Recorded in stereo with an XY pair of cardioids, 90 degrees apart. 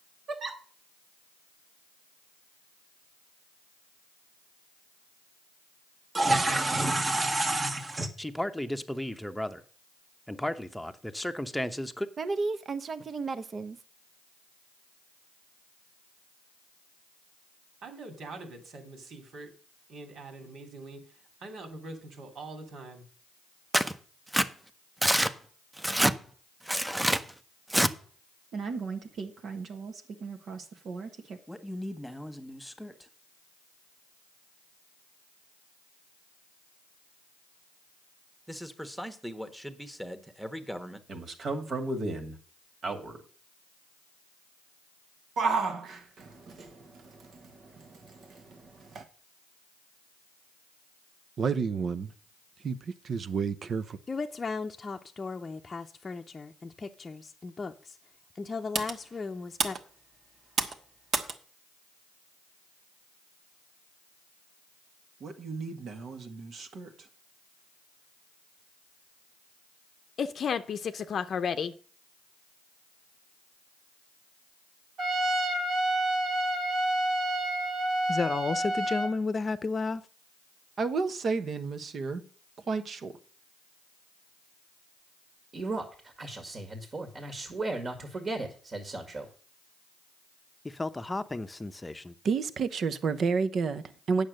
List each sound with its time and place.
0.3 s a giggle: 55° right, 1.9 m
6.2 s a toilet flushing: 30° right, 1.6 m
8.2 s a man speaking: straight ahead, 0.9 m
12.2 s a woman speaking: 50° right, 0.9 m
17.8 s a man speaking: 70° right, 2.5 m
23.7 s tearing paper: 10° right, 0.7 m
28.5 s a woman speaking: 65° right, 1.4 m
31.5 s a man speaking: straight ahead, 1.6 m
38.5 s a man speaking: 5° right, 1.3 m
41.1 s a man speaking: 55° right, 2 m
45.4 s a shout: 65° right, 1.6 m
51.4 s a man speaking: 55° right, 0.6 m
54.1 s a woman speaking: 30° left, 0.7 m
58.8 s typing on a keyboard: 55° right, 1.3 m
65.2 s a man speaking: 70° right, 1.8 m
70.2 s a woman speaking: 55° left, 0.6 m
75.0 s a trumpet: 65° right, 2.5 m
78.1 s a woman speaking: 35° left, 0.7 m
80.8 s a woman speaking: 55° right, 1.2 m
85.5 s a man speaking: 40° right, 1.9 m
90.7 s a man speaking: 15° left, 0.7 m
92.2 s a woman speaking: 60° right, 0.8 m